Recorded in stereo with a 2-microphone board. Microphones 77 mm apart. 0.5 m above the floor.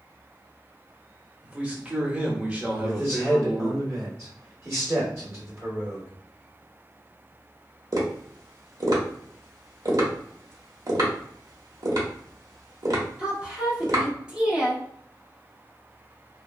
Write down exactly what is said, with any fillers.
If we secure him, we shall have With a his head on the vent, he stepped into the pirogue. How perfectly dear!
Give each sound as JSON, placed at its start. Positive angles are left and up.
{"t": 1.4, "sound": "a man speaking", "side_deg": -15, "distance_m": 0.9}
{"t": 2.7, "sound": "a man speaking", "side_deg": -40, "distance_m": 1.6}
{"t": 7.9, "sound": "tapping", "side_deg": -55, "distance_m": 0.9}
{"t": 13.2, "sound": "a woman speaking", "side_deg": -15, "distance_m": 1.0}